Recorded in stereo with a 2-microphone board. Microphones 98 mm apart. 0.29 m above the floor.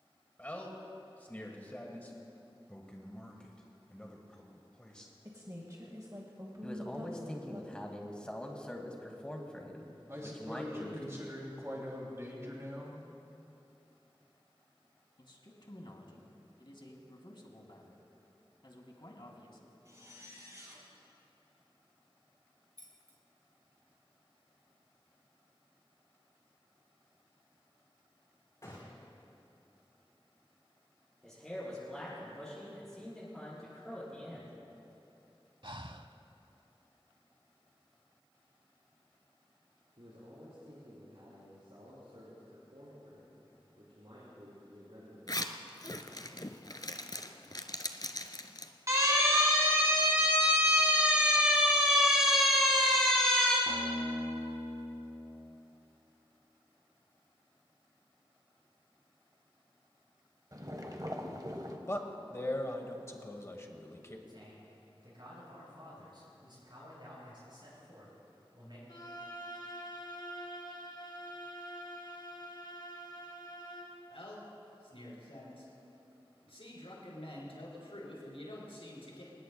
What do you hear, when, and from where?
0.4 s a man speaking: 20° left (ahead or behind), 1.4 m
2.7 s a man speaking: 10° left (ahead or behind), 1.2 m
5.2 s a woman speaking: 35° right (ahead or behind), 1.4 m
6.6 s a man speaking: 10° left (ahead or behind), 1.7 m
10.1 s a man speaking: 30° right (ahead or behind), 2 m
15.2 s a man speaking: 55° left (ahead or behind), 2 m
19.9 s a zipper: 35° right (ahead or behind), 3.5 m
22.8 s keys jangling: 40° right (ahead or behind), 2 m
28.6 s a gunshot: 35° left (ahead or behind), 5 m
31.2 s a man speaking: 5° left (ahead or behind), 6 m
35.6 s breathing: 60° right (ahead or behind), 0.6 m
40.0 s a man speaking: 75° right (ahead or behind), 4.5 m
45.3 s a zipper: 45° left (ahead or behind), 0.8 m
48.9 s a siren: 35° right (ahead or behind), 4 m; by 53.6 s 10° left (ahead or behind), 3 m
53.7 s a guitar: 60° right (ahead or behind), 3 m
60.5 s boiling: 40° right (ahead or behind), 1.2 m
61.9 s a man speaking: 30° left (ahead or behind), 1.4 m
64.3 s a man speaking: 55° right (ahead or behind), 6.5 m
68.9 s a violin: 45° left (ahead or behind), 2 m
74.1 s a man speaking: 75° left (ahead or behind), 5 m